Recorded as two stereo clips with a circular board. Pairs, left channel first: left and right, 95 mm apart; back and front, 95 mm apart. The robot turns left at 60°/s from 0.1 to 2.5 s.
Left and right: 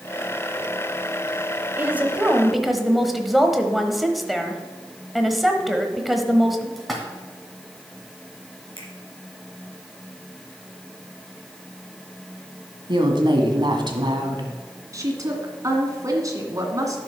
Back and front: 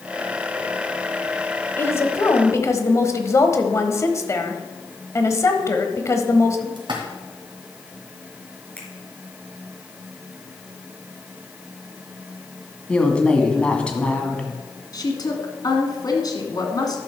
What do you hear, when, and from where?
1.8 s a woman speaking: 135° right, 1.1 m; by 6.7 s straight behind, 1.1 m
6.8 s a splash: straight ahead, 2 m
8.8 s a finger snap: 105° left, 3 m
12.9 s a woman speaking: 105° right, 1.7 m
14.9 s a woman speaking: 140° right, 2 m